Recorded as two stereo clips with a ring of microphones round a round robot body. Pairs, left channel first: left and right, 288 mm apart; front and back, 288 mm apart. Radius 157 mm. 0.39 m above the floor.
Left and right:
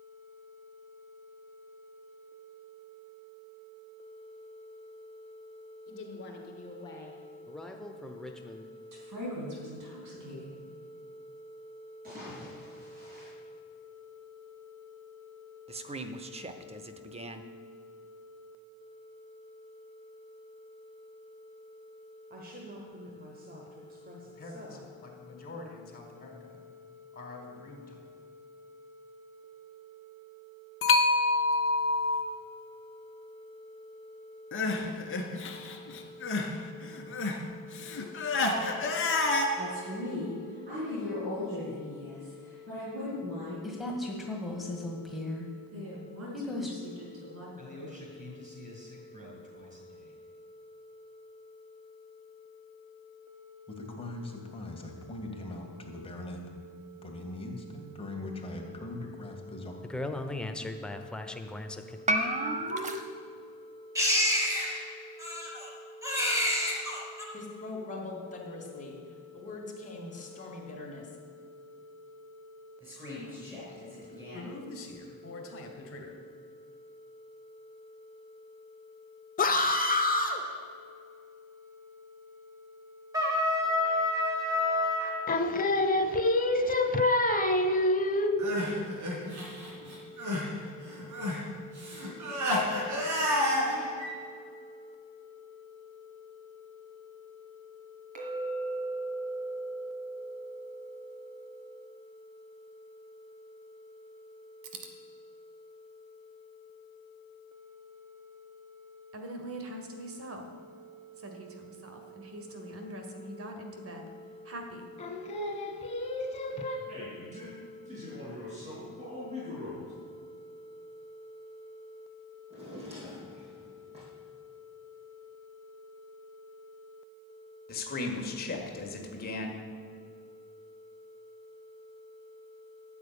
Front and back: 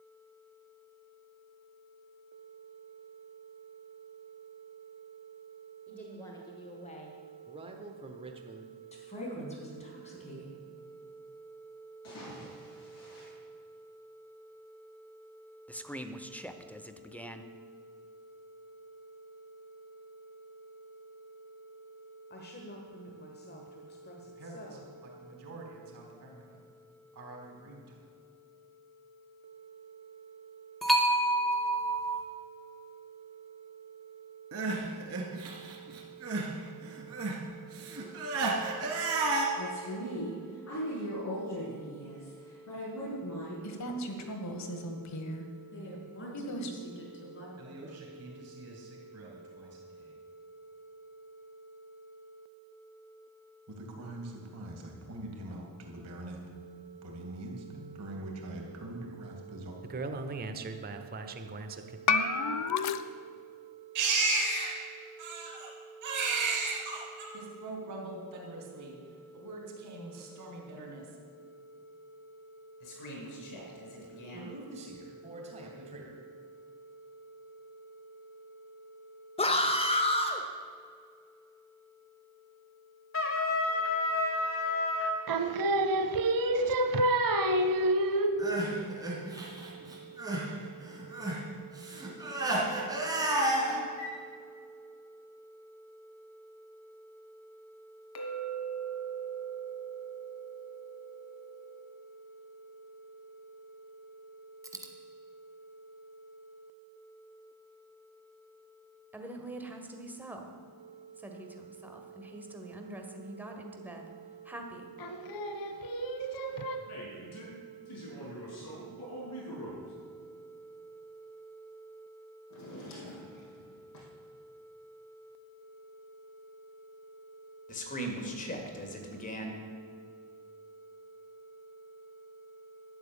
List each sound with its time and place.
5.9 s a woman speaking: 85° left, 2.0 m; by 7.2 s straight ahead, 1.5 m
7.5 s a man speaking: 175° left, 0.9 m
8.9 s a woman speaking: 65° right, 4 m
12.0 s a splash: 25° right, 6.5 m
15.7 s a man speaking: 75° right, 0.8 m
22.3 s a woman speaking: 40° right, 1.3 m
24.2 s a man speaking: 145° left, 3.5 m
30.8 s a bell: 90° left, 1.3 m
34.5 s crying: 135° left, 1.9 m
39.6 s a woman speaking: 30° right, 5 m
43.6 s a woman speaking: straight ahead, 1.8 m
45.7 s a woman speaking: 45° right, 4 m
47.6 s a man speaking: 150° right, 5.5 m
53.7 s a man speaking: 155° left, 2.5 m
59.8 s a man speaking: 175° left, 1.0 m
62.1 s a bell: 25° right, 0.6 m
64.0 s a baby crying: 170° right, 4.5 m
67.3 s a woman speaking: 150° left, 3.5 m
72.8 s a man speaking: 5° right, 5.5 m
74.3 s a man speaking: 115° left, 2.5 m
79.4 s a scream: 55° left, 1.1 m
83.1 s a trumpet: 15° right, 1.5 m
85.3 s singing: 150° left, 0.8 m
88.4 s crying: 105° right, 3.5 m
94.0 s a flute: 15° right, 6.5 m
98.2 s a clink: 25° right, 1.9 m
104.6 s a dropped coin: 100° right, 1.5 m
109.1 s a woman speaking: 100° right, 1.9 m
115.0 s singing: 20° left, 1.1 m
116.9 s a man speaking: 25° right, 6.5 m
122.5 s a drawer: 20° right, 4 m
127.7 s a man speaking: 50° left, 1.7 m